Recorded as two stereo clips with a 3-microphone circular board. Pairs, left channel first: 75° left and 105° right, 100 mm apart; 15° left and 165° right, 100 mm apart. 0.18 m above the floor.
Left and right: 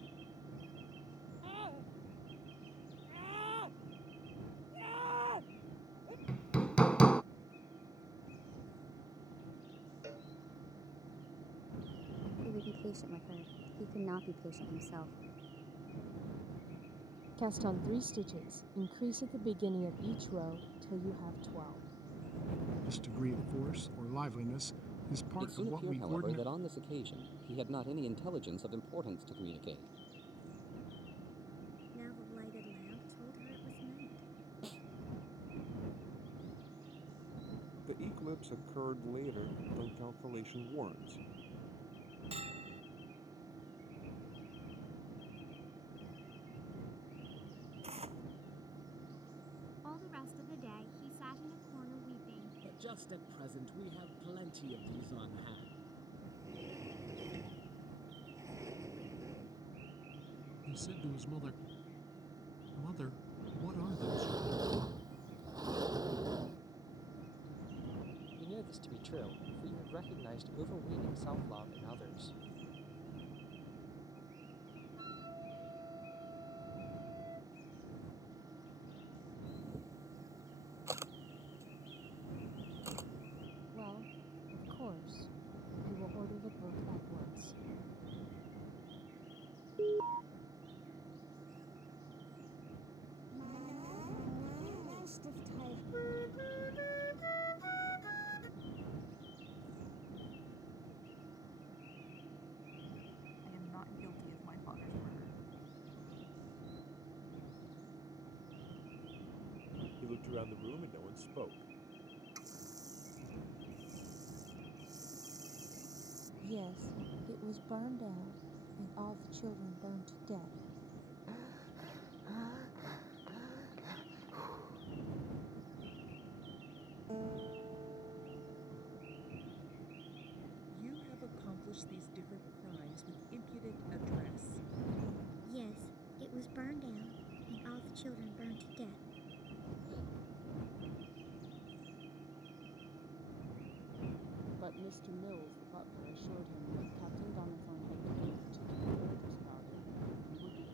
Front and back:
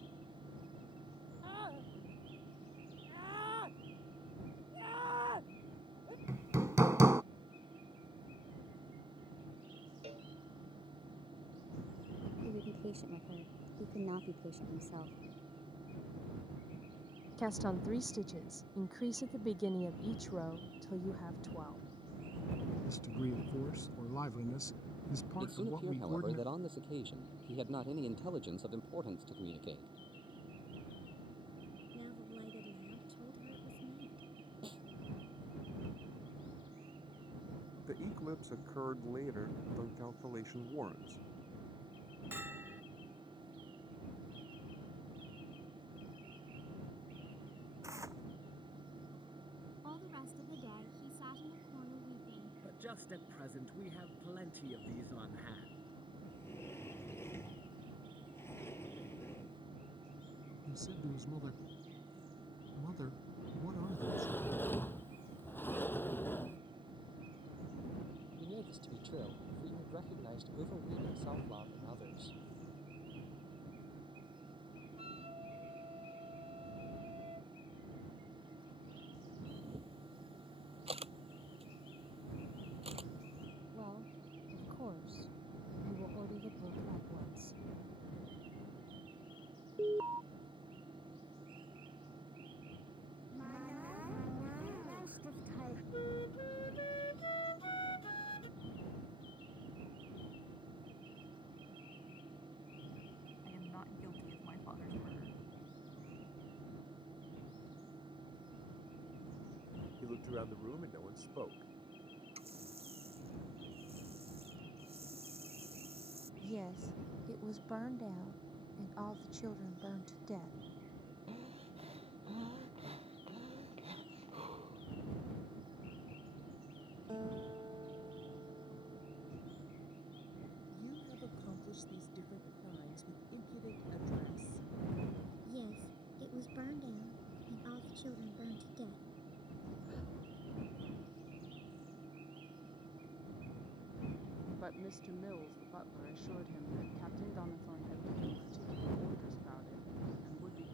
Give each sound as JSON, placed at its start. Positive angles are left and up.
{"t": 1.4, "sound": "a scream", "azimuth_deg": -120}
{"t": 6.3, "sound": "hammering", "azimuth_deg": 150}
{"t": 10.0, "sound": "a cowbell", "azimuth_deg": -165}
{"t": 12.4, "sound": "a woman speaking", "azimuth_deg": -160}
{"t": 17.4, "sound": "a woman speaking", "azimuth_deg": -70}
{"t": 22.9, "sound": "a man speaking", "azimuth_deg": -15}
{"t": 25.4, "sound": "a man speaking", "azimuth_deg": -135}
{"t": 31.9, "sound": "a woman speaking", "azimuth_deg": -165}
{"t": 34.6, "sound": "a snare drum", "azimuth_deg": 165}
{"t": 37.9, "sound": "a man speaking", "azimuth_deg": -110}
{"t": 42.3, "sound": "a bell", "azimuth_deg": -95}
{"t": 47.8, "sound": "tearing paper", "azimuth_deg": -105}
{"t": 49.8, "sound": "a woman speaking", "azimuth_deg": 180}
{"t": 52.6, "sound": "a man speaking", "azimuth_deg": -95}
{"t": 56.2, "sound": "a sliding door", "azimuth_deg": -45}
{"t": 60.7, "sound": "a man speaking", "azimuth_deg": 165}
{"t": 63.8, "sound": "a sliding door", "azimuth_deg": -55}
{"t": 68.4, "sound": "a man speaking", "azimuth_deg": 165}
{"t": 75.0, "sound": "a flute", "azimuth_deg": -155}
{"t": 79.5, "sound": "a camera shutter", "azimuth_deg": -165}
{"t": 83.7, "sound": "a woman speaking", "azimuth_deg": -145}
{"t": 89.8, "sound": "an alarm", "azimuth_deg": -115}
{"t": 93.1, "sound": "a cupboard door", "azimuth_deg": -90}
{"t": 95.9, "sound": "a flute", "azimuth_deg": 25}
{"t": 103.5, "sound": "a woman speaking", "azimuth_deg": 55}
{"t": 110.0, "sound": "a man speaking", "azimuth_deg": -115}
{"t": 112.3, "sound": "a running tap", "azimuth_deg": -160}
{"t": 116.4, "sound": "a woman speaking", "azimuth_deg": -80}
{"t": 121.3, "sound": "breathing", "azimuth_deg": -165}
{"t": 127.1, "sound": "a guitar", "azimuth_deg": -125}
{"t": 130.7, "sound": "a woman speaking", "azimuth_deg": -25}
{"t": 135.4, "sound": "a woman speaking", "azimuth_deg": 160}
{"t": 139.8, "sound": "breathing", "azimuth_deg": -70}
{"t": 144.6, "sound": "a woman speaking", "azimuth_deg": -80}